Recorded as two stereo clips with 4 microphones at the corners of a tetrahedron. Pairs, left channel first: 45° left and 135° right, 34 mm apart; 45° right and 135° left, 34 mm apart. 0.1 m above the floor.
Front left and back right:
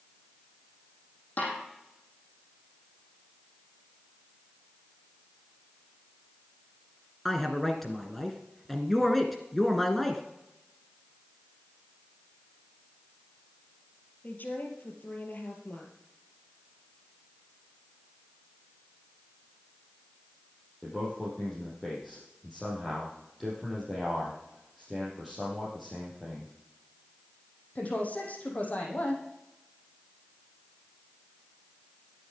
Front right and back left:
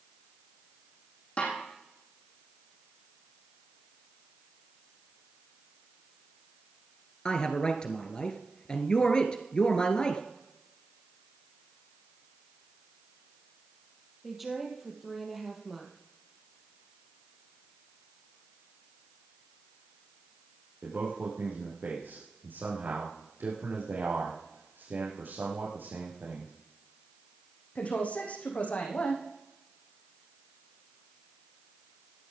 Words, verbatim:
I have a right to my life, and you're it. You're my life. They journeyed for three and a half months. They both look things in the face, and somehow, different as they are, stand for somewhat the same things. Control six to Procyon one.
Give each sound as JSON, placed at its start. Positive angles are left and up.
{"t": 1.4, "sound": "a snare drum", "azimuth_deg": 5, "distance_m": 5.0}
{"t": 7.2, "sound": "a man speaking", "azimuth_deg": -35, "distance_m": 1.5}
{"t": 14.2, "sound": "a woman speaking", "azimuth_deg": 50, "distance_m": 3.5}
{"t": 20.8, "sound": "a man speaking", "azimuth_deg": 135, "distance_m": 4.5}
{"t": 27.8, "sound": "a woman speaking", "azimuth_deg": 0, "distance_m": 4.0}